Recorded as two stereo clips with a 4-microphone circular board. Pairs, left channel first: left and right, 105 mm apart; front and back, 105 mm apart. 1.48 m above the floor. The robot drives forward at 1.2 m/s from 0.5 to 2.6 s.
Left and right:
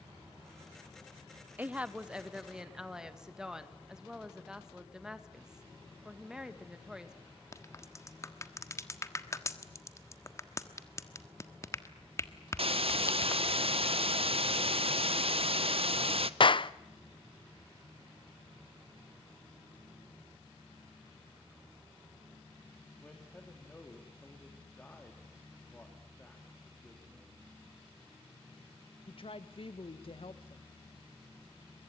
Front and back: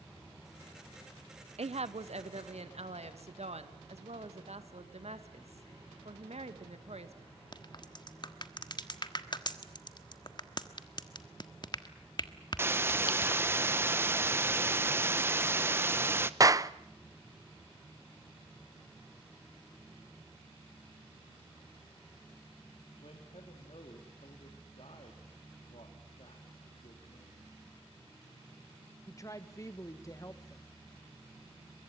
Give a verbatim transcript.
Ahab was evidently an ally of Sidon, as well as a vassal of Damascus, for he married the notorious When heaven knows David died brought back good news. He tried feebly to help them.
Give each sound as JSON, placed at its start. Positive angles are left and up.
{"t": 1.6, "sound": "a woman speaking", "azimuth_deg": -165, "distance_m": 0.7}
{"t": 7.5, "sound": "a crack", "azimuth_deg": 35, "distance_m": 1.4}
{"t": 12.6, "sound": "a hiss", "azimuth_deg": -115, "distance_m": 0.9}
{"t": 16.4, "sound": "a clap", "azimuth_deg": 125, "distance_m": 0.6}
{"t": 23.0, "sound": "a man speaking", "azimuth_deg": 15, "distance_m": 2.5}
{"t": 29.1, "sound": "a woman speaking", "azimuth_deg": 60, "distance_m": 1.4}